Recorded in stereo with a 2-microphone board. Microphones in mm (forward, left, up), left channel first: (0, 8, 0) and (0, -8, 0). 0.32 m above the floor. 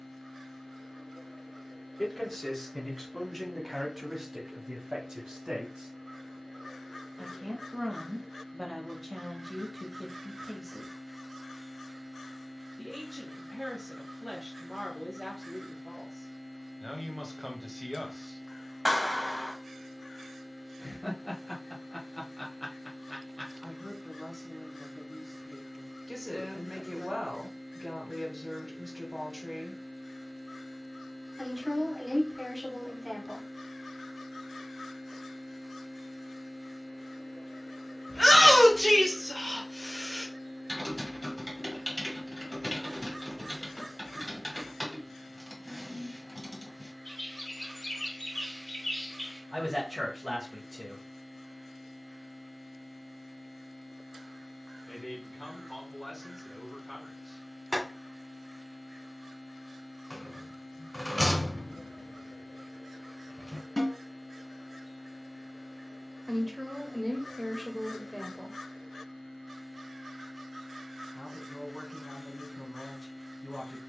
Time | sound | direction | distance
2.0 | a man speaking | 25° left (ahead or behind) | 3 m
7.2 | a woman speaking | 10° right (ahead or behind) | 1.1 m
12.8 | a woman speaking | 50° right (ahead or behind) | 1.4 m
16.8 | a man speaking | 25° right (ahead or behind) | 1.2 m
18.9 | a clap | 15° right (ahead or behind) | 1.5 m
20.8 | laughter | 25° left (ahead or behind) | 1.7 m
23.6 | a woman speaking | 10° left (ahead or behind) | 3 m
26.1 | a woman speaking | 45° right (ahead or behind) | 1.9 m
31.4 | a woman speaking | 5° left (ahead or behind) | 2 m
38.1 | a shout | 25° left (ahead or behind) | 3 m
40.7 | typing on a keyboard | 30° left (ahead or behind) | 2 m
47.0 | a bird | 50° left (ahead or behind) | 1.5 m
49.5 | a man speaking | 30° left (ahead or behind) | 1.3 m
54.9 | a man speaking | 55° left (ahead or behind) | 3.5 m
57.7 | boiling | 10° left (ahead or behind) | 2 m
60.1 | a rattle | 50° left (ahead or behind) | 1.5 m
63.8 | a snare drum | 65° left (ahead or behind) | 3 m
66.3 | a woman speaking | 20° right (ahead or behind) | 0.8 m
71.2 | a man speaking | 15° left (ahead or behind) | 3.5 m